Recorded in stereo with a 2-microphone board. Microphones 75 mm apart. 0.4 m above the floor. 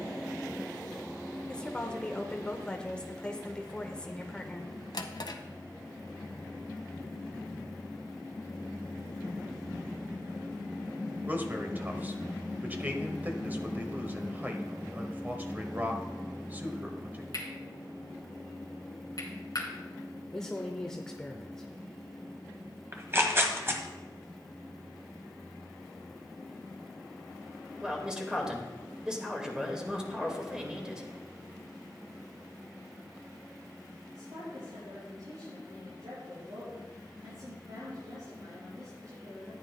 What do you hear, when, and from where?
1.5 s a woman speaking: 15° left (ahead or behind), 1.0 m
4.9 s a drawer: 75° left (ahead or behind), 1.0 m
11.3 s a man speaking: 25° right (ahead or behind), 1.3 m
17.3 s cutlery clinking: 55° left (ahead or behind), 2.5 m
20.3 s a man speaking: 10° left (ahead or behind), 0.9 m
22.9 s tearing paper: 35° right (ahead or behind), 1.2 m
27.8 s a man speaking: 10° right (ahead or behind), 1.8 m
34.1 s a woman speaking: 70° right (ahead or behind), 5.5 m